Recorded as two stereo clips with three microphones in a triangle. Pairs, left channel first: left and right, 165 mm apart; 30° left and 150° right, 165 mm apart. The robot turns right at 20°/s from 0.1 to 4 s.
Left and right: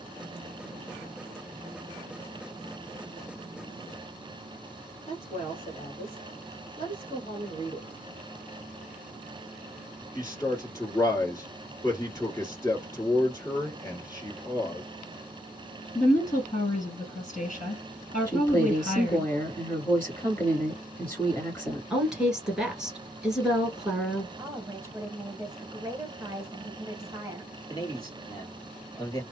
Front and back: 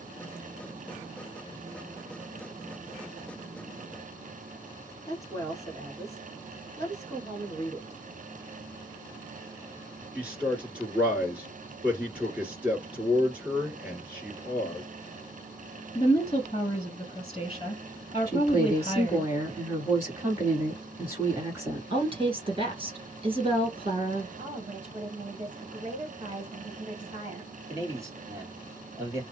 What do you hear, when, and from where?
5.1 s a woman speaking: 85° left, 1.6 m
10.2 s a man speaking: 140° left, 1.7 m
15.9 s a woman speaking: 80° left, 1.7 m
18.3 s a woman speaking: 150° left, 1.9 m
21.9 s a woman speaking: 175° right, 1.6 m
24.4 s a woman speaking: 150° right, 1.5 m
27.7 s a man speaking: 150° left, 1.6 m